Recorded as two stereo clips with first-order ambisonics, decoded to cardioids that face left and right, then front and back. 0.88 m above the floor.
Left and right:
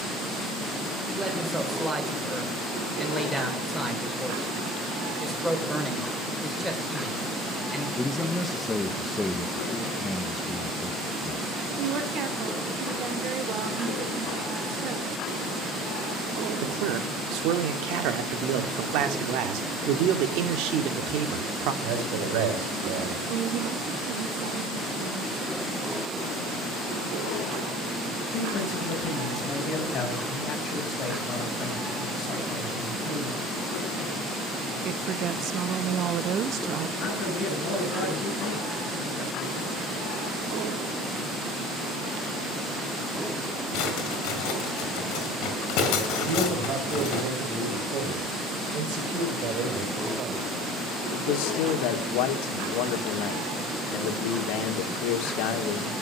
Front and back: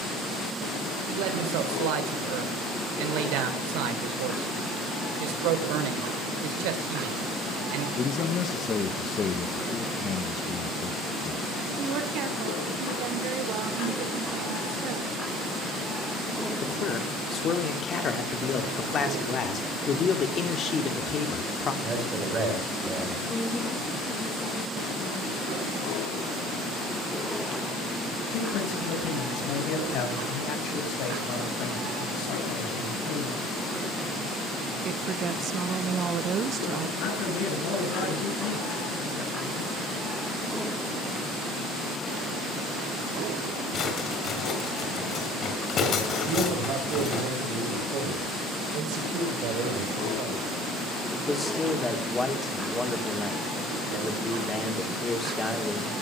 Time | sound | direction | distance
1.1 | a man speaking | 175° right | 3 m
8.0 | a man speaking | 25° left | 1.0 m
11.7 | a woman speaking | 140° right | 2 m
16.6 | a man speaking | 60° right | 2 m
21.8 | a man speaking | 110° right | 5 m
23.3 | a woman speaking | 75° right | 1.7 m
28.3 | a man speaking | 35° left | 6 m
34.9 | a woman speaking | 130° right | 0.7 m
37.0 | a man speaking | 40° left | 9.5 m
43.7 | a drawer | 60° left | 4 m
46.2 | a man speaking | 140° right | 4 m
51.1 | a man speaking | 80° left | 2 m